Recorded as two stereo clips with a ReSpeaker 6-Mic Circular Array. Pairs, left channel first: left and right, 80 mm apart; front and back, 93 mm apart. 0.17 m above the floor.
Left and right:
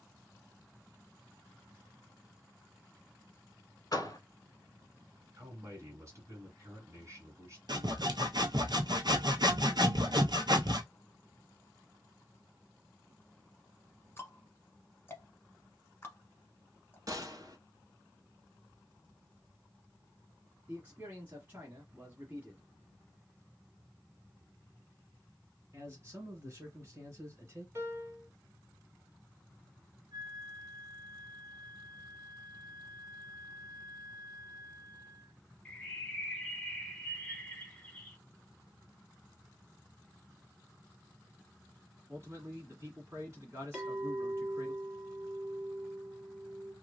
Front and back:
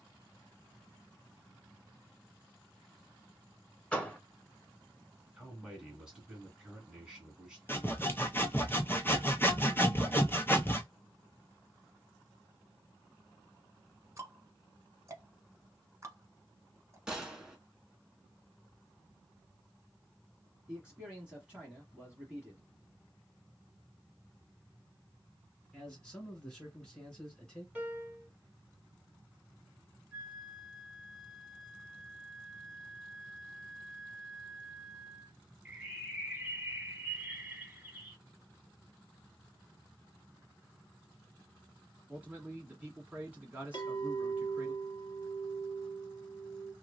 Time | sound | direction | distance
3.9 | a door slam | 70° left | 1.1 m
5.4 | a man speaking | 100° right | 1.6 m
7.7 | sawing | 65° right | 0.6 m
14.2 | ticking | 135° left | 0.9 m
17.1 | a gunshot | 100° right | 0.8 m
20.7 | a man speaking | 115° right | 1.1 m
25.7 | a man speaking | 75° right | 2.0 m
27.8 | a piano | 115° right | 1.5 m
30.1 | a flute | 110° right | 1.1 m
35.6 | a bird | 130° left | 0.9 m
42.1 | a man speaking | 115° right | 1.6 m
43.7 | a clink | 15° right | 1.5 m